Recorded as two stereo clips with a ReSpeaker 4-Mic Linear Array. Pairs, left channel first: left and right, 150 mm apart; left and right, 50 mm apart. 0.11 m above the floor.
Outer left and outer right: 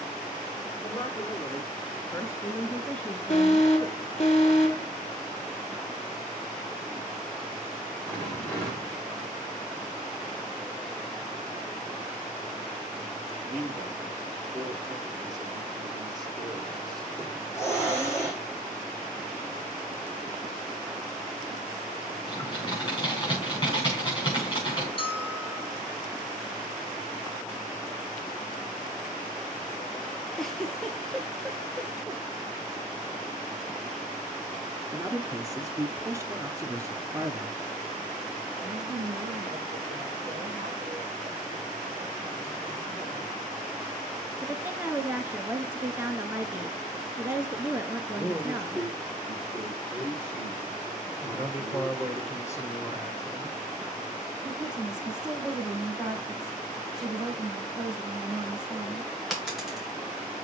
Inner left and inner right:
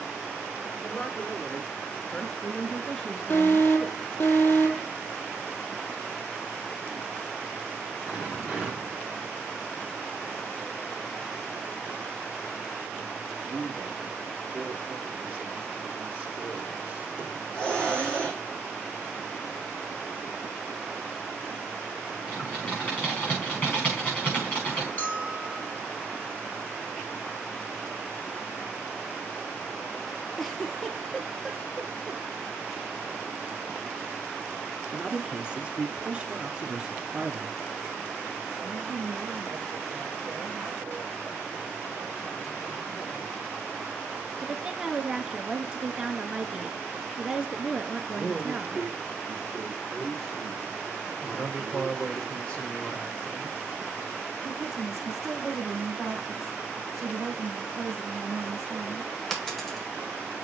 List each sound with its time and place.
0.8 s a woman speaking: 30° left (ahead or behind), 1.8 m; by 4.3 s 5° right (ahead or behind), 1.9 m
3.3 s an alarm: 45° left (ahead or behind), 2 m
8.1 s a rattle: 15° left (ahead or behind), 6 m
13.4 s a man speaking: 25° right (ahead or behind), 4 m
17.2 s a hiss: 20° left (ahead or behind), 5.5 m
22.3 s typing on a keyboard: 30° left (ahead or behind), 5.5 m
25.0 s a bell: 35° left (ahead or behind), 0.8 m
30.4 s a giggle: 5° left (ahead or behind), 1.3 m
34.9 s a man speaking: 20° right (ahead or behind), 1.1 m
38.6 s a woman speaking: 30° right (ahead or behind), 3 m
44.4 s a woman speaking: 15° right (ahead or behind), 1.2 m
48.1 s a man speaking: 5° left (ahead or behind), 6 m
51.2 s a man speaking: 20° left (ahead or behind), 5.5 m
54.4 s a woman speaking: 5° right (ahead or behind), 4.5 m
59.3 s a dropped coin: centre (ahead or behind), 2.5 m